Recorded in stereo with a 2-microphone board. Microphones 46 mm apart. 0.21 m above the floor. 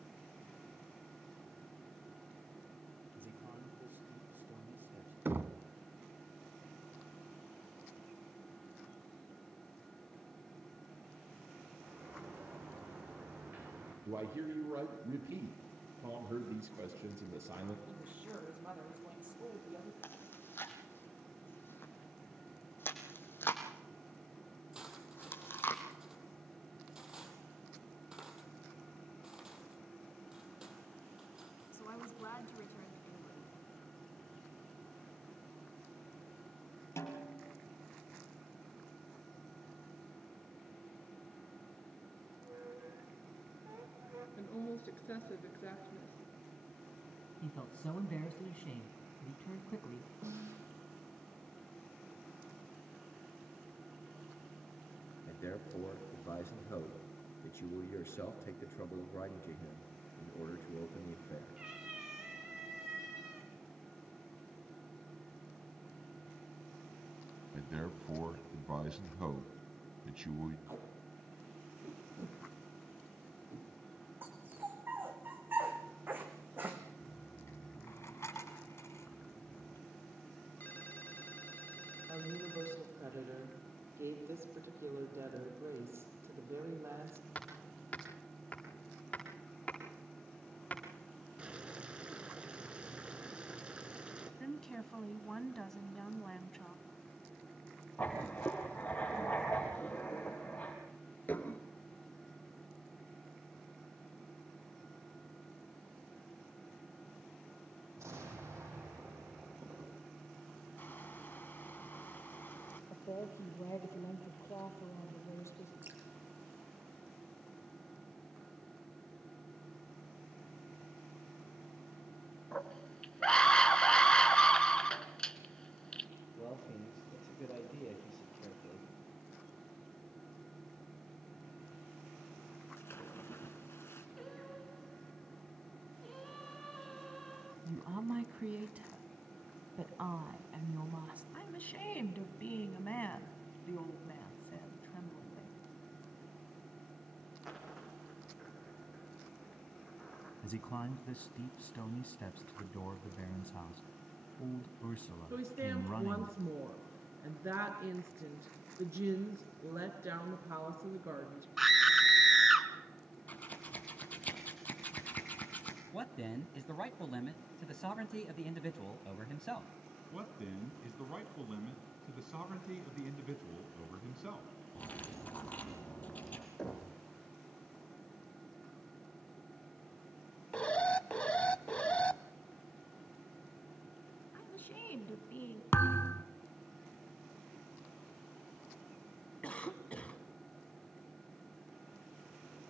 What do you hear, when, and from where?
3.1 s a man speaking: 45° right (ahead or behind), 4 m
5.2 s knocking: 50° right (ahead or behind), 1.1 m
11.8 s a sliding door: 45° right (ahead or behind), 9 m
14.1 s a man speaking: 75° right (ahead or behind), 4 m
17.9 s a woman speaking: 30° right (ahead or behind), 5.5 m
20.0 s chewing: 50° left (ahead or behind), 3.5 m
24.7 s cutlery clinking: 15° right (ahead or behind), 4.5 m
31.7 s a woman speaking: 50° left (ahead or behind), 1.9 m
37.0 s a snare drum: 75° left (ahead or behind), 4.5 m
42.2 s a squeak: 75° right (ahead or behind), 3.5 m
44.4 s a woman speaking: 40° left (ahead or behind), 3.5 m
47.4 s a man speaking: 30° left (ahead or behind), 1.6 m
50.2 s a snare drum: 80° right, 8 m
55.3 s a man speaking: 65° left (ahead or behind), 3 m
61.6 s a cat meowing: 20° right (ahead or behind), 5.5 m
67.5 s a man speaking: 20° right (ahead or behind), 1.0 m
70.7 s tape being pulled: 55° right (ahead or behind), 6.5 m
74.2 s a dog barking: 40° right (ahead or behind), 3.5 m
77.0 s a dropped coin: 65° left (ahead or behind), 4.5 m
80.6 s a ringtone: 40° left (ahead or behind), 2 m
82.1 s a woman speaking: 65° right (ahead or behind), 6 m
87.3 s hammering: 25° left (ahead or behind), 9.5 m
91.4 s boiling: 25° right (ahead or behind), 2.5 m
94.4 s a woman speaking: 10° left (ahead or behind), 1.3 m
98.0 s writing: 30° left (ahead or behind), 6.5 m
101.3 s dishes clattering: 40° left (ahead or behind), 2.5 m
108.0 s an explosion: 80° right, 10 m
110.8 s crushing: 45° left (ahead or behind), 2.0 m
112.9 s a woman speaking: 75° left (ahead or behind), 6 m
115.8 s dripping: 45° right (ahead or behind), 4.5 m
122.5 s a scream: 15° left (ahead or behind), 2 m
126.3 s a man speaking: 10° left (ahead or behind), 4.5 m
132.8 s a splash: 60° left (ahead or behind), 3 m
134.2 s singing: 10° left (ahead or behind), 2.5 m
137.7 s a woman speaking: 30° right (ahead or behind), 1.3 m
141.3 s a woman speaking: 35° left (ahead or behind), 1.9 m
147.4 s a dropped coin: 5° right (ahead or behind), 6 m
150.4 s a man speaking: 35° left (ahead or behind), 1.1 m
155.3 s a woman speaking: 65° right (ahead or behind), 2.5 m
161.6 s a scream: 5° right (ahead or behind), 2.5 m
163.3 s scissors: 35° left (ahead or behind), 3 m
165.9 s a man speaking: 15° left (ahead or behind), 1.1 m
170.1 s a man speaking: 15° right (ahead or behind), 1.9 m
174.8 s cutlery clinking: 35° left (ahead or behind), 4 m
176.6 s knocking: 15° left (ahead or behind), 6.5 m
180.5 s an alarm: 25° left (ahead or behind), 0.9 m
184.3 s a woman speaking: 40° left (ahead or behind), 1.9 m
185.7 s a thud: 50° left (ahead or behind), 0.9 m
189.4 s a cough: 25° left (ahead or behind), 1.8 m